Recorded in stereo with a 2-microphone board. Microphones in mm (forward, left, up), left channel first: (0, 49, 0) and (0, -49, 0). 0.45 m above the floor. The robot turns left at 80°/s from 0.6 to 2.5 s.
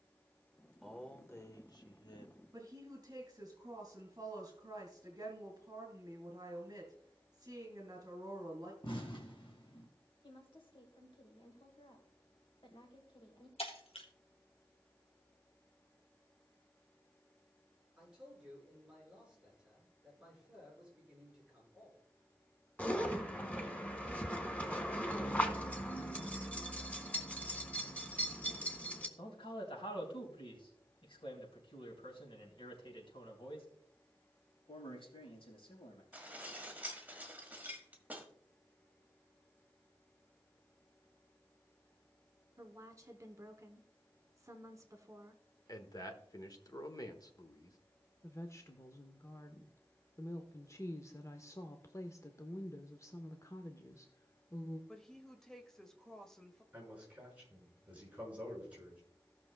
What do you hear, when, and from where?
0.8 s a man speaking: 175° right, 1.5 m; by 2.4 s 60° left, 1.5 m
2.5 s a woman speaking: 40° right (ahead or behind), 2.5 m
8.8 s an explosion: 60° left (ahead or behind), 2.5 m
10.2 s a woman speaking: 60° left (ahead or behind), 2 m
13.6 s breaking glass: 85° left, 3 m
18.0 s a man speaking: 10° right (ahead or behind), 7 m
22.8 s a zipper: 15° left (ahead or behind), 1.5 m
29.2 s a man speaking: 60° left (ahead or behind), 4 m
34.7 s a man speaking: 65° left (ahead or behind), 4.5 m
36.1 s dishes clattering: 15° right (ahead or behind), 1.4 m
42.6 s a woman speaking: 35° right (ahead or behind), 1.5 m
45.7 s a man speaking: 40° left (ahead or behind), 1.3 m
48.2 s a woman speaking: 30° left (ahead or behind), 0.8 m
54.9 s a woman speaking: 5° left (ahead or behind), 1.5 m
56.7 s a man speaking: 15° right (ahead or behind), 5.5 m